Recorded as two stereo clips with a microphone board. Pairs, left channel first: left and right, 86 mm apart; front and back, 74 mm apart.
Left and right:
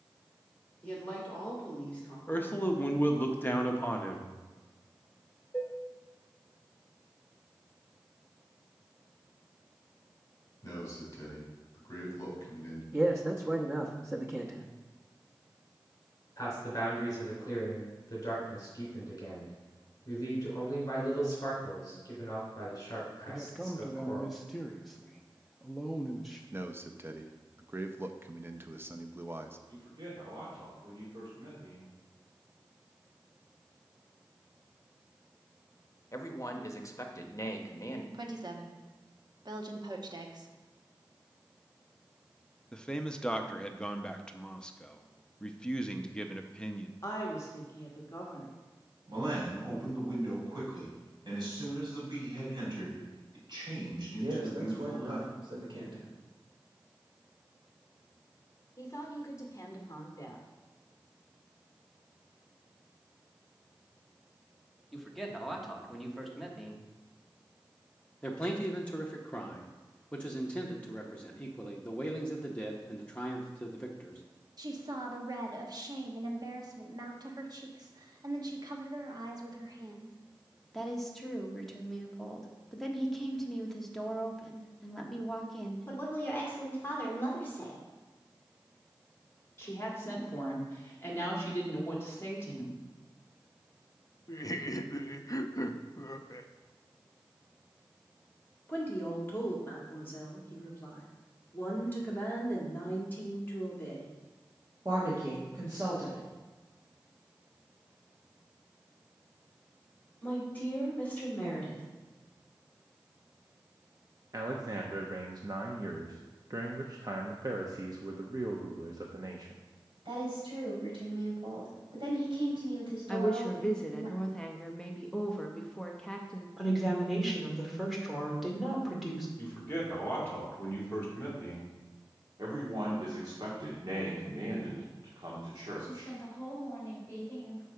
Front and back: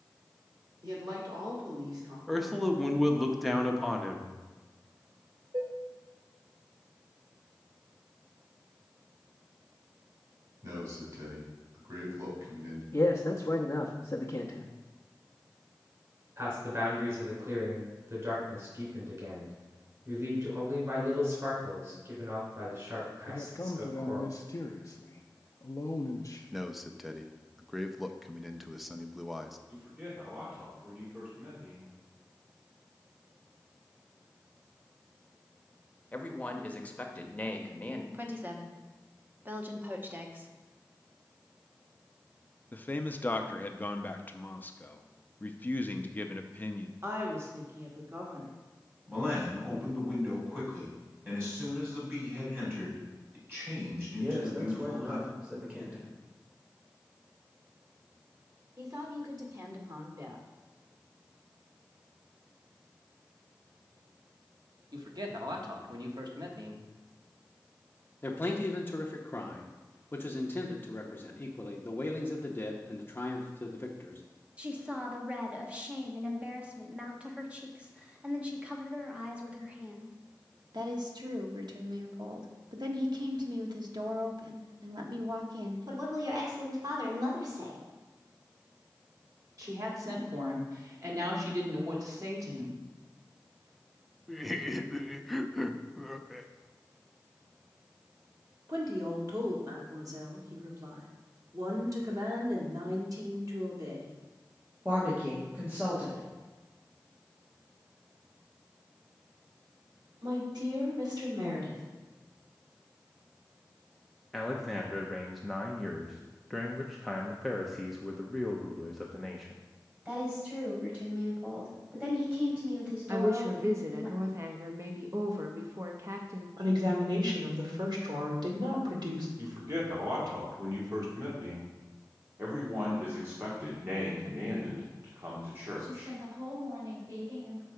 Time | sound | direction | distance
0.8 | a man speaking | 160° left | 3 m
2.3 | a man speaking | 95° left | 0.7 m
5.5 | dishes clattering | 165° left | 1.4 m
10.6 | a man speaking | 145° left | 3.5 m
12.9 | a man speaking | 40° right | 0.9 m
16.4 | a man speaking | 135° left | 3 m
23.3 | a man speaking | straight ahead | 0.5 m
26.5 | a man speaking | 95° right | 0.5 m
29.7 | a man speaking | 110° right | 2.5 m
36.1 | a man speaking | 60° left | 0.8 m
38.1 | a woman speaking | 120° right | 0.9 m
42.7 | a man speaking | 20° left | 0.5 m
47.0 | a woman speaking | 135° left | 1.1 m
49.1 | a man speaking | 120° right | 3.5 m
54.2 | a man speaking | 110° right | 2.5 m
58.8 | a woman speaking | 145° left | 1.7 m
64.9 | a man speaking | straight behind | 1.2 m
68.2 | a man speaking | 25° left | 0.7 m
74.6 | a woman speaking | 110° right | 1.2 m
80.7 | a woman speaking | 175° left | 1.1 m
85.9 | a woman speaking | 155° left | 2 m
89.6 | a woman speaking | 150° left | 1.8 m
94.3 | laughter | 90° left | 0.5 m
98.7 | a woman speaking | 155° left | 2.0 m
104.8 | a woman speaking | 125° right | 1.4 m
110.2 | a woman speaking | 160° left | 3 m
114.3 | a man speaking | 90° right | 0.7 m
120.0 | a woman speaking | 110° right | 3.5 m
123.1 | a woman speaking | 165° left | 0.6 m
126.6 | a woman speaking | straight behind | 1.8 m
129.4 | a man speaking | 155° left | 2.5 m
132.4 | a man speaking | 125° right | 1.4 m
135.8 | a woman speaking | 145° left | 3.5 m